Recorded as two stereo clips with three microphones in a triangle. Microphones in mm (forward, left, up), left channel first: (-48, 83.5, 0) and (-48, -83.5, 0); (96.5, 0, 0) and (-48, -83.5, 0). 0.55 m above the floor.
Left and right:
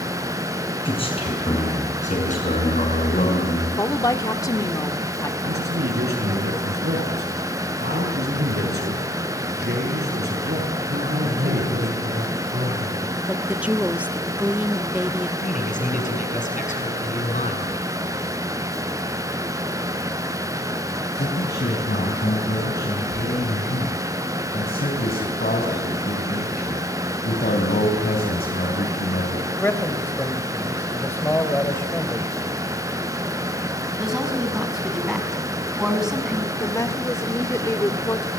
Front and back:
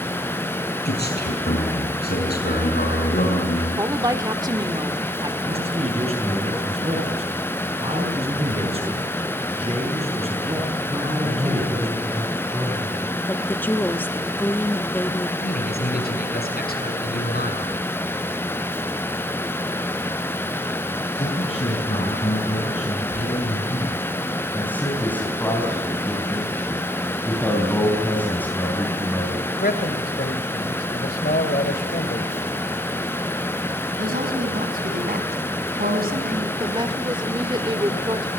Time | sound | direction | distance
0.8 | a man speaking | 30° left | 6.5 m
3.8 | a woman speaking | 155° left | 1.6 m
5.4 | a man speaking | 95° right | 7.5 m
10.9 | a man speaking | 85° right | 6 m
13.3 | a woman speaking | 25° right | 1.0 m
15.4 | a man speaking | 50° left | 6.5 m
21.1 | a man speaking | 85° left | 5.5 m
24.5 | a man speaking | 110° left | 4.5 m
29.6 | a man speaking | 15° left | 2.5 m
34.0 | a woman speaking | 175° right | 4 m
36.6 | a woman speaking | 155° left | 1.7 m